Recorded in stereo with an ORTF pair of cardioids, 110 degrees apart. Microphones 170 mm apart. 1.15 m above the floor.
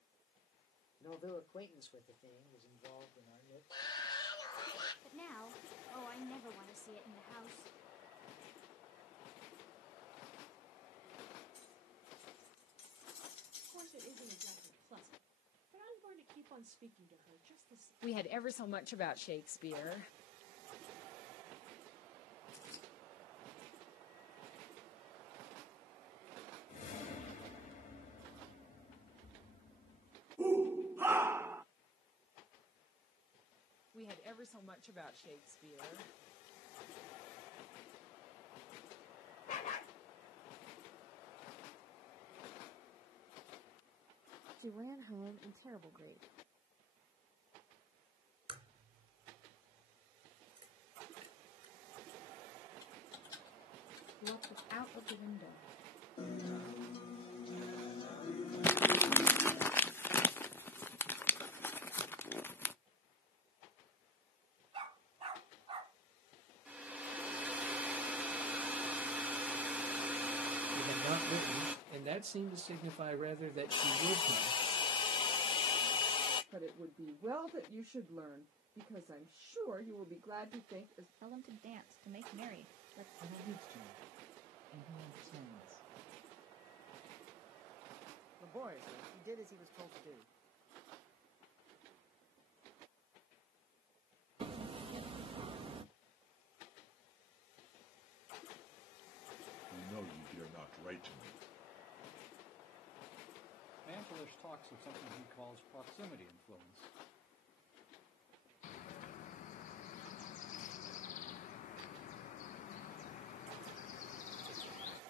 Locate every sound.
1.0 s a man speaking: 25° left, 3 m; by 3.6 s 45° left, 3.5 m
3.7 s a shout: 25° left, 2 m
5.0 s a woman speaking: 10° left, 1.5 m
11.6 s cutlery clinking: 35° left, 2.5 m
13.7 s a woman speaking: 45° right, 2.5 m
18.0 s a woman speaking: 60° left, 0.6 m
22.5 s scissors: 15° left, 1.0 m
26.7 s a whoosh: 45° left, 4 m
30.4 s a shout: 15° right, 0.6 m
33.9 s a woman speaking: straight ahead, 1.3 m
39.5 s a dog barking: 50° left, 2 m
44.6 s a woman speaking: 20° right, 1.1 m
48.5 s a crack: 35° right, 3.5 m
52.8 s typing on a keyboard: 25° left, 3 m
54.2 s a woman speaking: 60° left, 2.5 m
56.2 s a guitar: 30° left, 2.5 m
58.6 s crumpling: 10° left, 0.6 m
64.7 s a dog barking: 35° right, 3.5 m
66.7 s a hair dryer: 10° right, 2 m
70.8 s a man speaking: 40° right, 1.5 m
73.7 s a hair dryer: 30° left, 0.7 m
76.5 s a woman speaking: 20° right, 1.4 m
81.2 s a woman speaking: 50° right, 0.9 m
83.2 s a woman speaking: 55° right, 1.8 m
88.4 s a man speaking: 15° right, 1.2 m
94.4 s hammering: 30° right, 1.4 m
99.7 s a man speaking: 5° right, 2 m
103.8 s a man speaking: 10° left, 1.8 m
108.6 s a bird: 50° left, 0.6 m